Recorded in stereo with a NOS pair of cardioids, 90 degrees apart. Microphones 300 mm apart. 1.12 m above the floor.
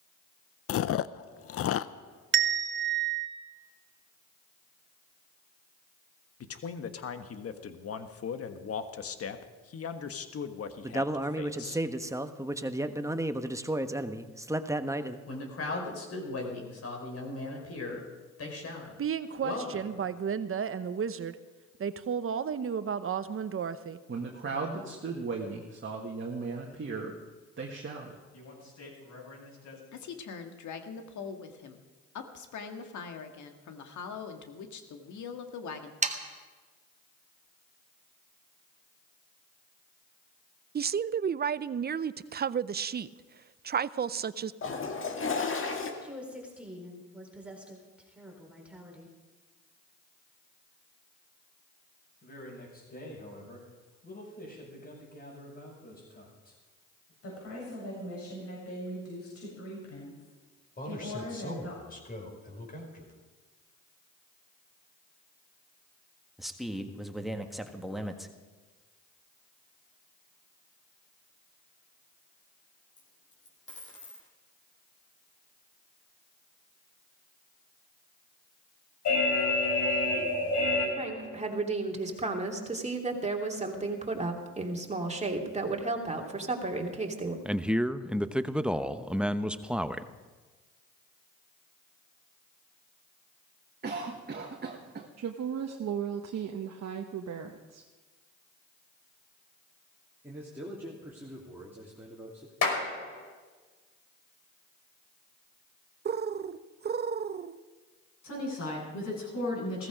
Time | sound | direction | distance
0.7 | chewing | 50° left | 0.6 m
2.3 | a bell | 35° right | 2.5 m
6.4 | a man speaking | 50° left | 1.5 m
10.8 | a man speaking | 10° right | 1.1 m
15.3 | a man speaking | 50° left | 5 m
19.0 | a woman speaking | 45° right | 0.9 m
24.1 | a man speaking | 40° right | 1.8 m
28.3 | a man speaking | 60° left | 10 m
29.9 | a woman speaking | 70° left | 2.0 m
36.0 | sawing | 25° right | 1.6 m
40.8 | a woman speaking | 35° right | 0.5 m
44.6 | a toilet flushing | 40° left | 1.7 m
46.0 | a woman speaking | 5° right | 4.5 m
52.2 | a man speaking | 35° left | 6.5 m
57.2 | a woman speaking | 50° left | 7.5 m
60.8 | a man speaking | 30° left | 5.5 m
66.4 | a man speaking | straight ahead | 1.7 m
73.0 | a dropped coin | 40° left | 5.5 m
79.0 | an alarm | 60° left | 7 m
81.0 | a woman speaking | 20° right | 3 m
87.5 | a man speaking | 5° right | 0.8 m
93.8 | a cough | 35° right | 1.5 m
95.2 | a woman speaking | 60° right | 1.1 m
100.2 | a man speaking | 5° right | 3 m
102.6 | a clap | 55° left | 5 m
106.0 | a bird | 35° right | 0.6 m
108.2 | a woman speaking | 60° left | 9.5 m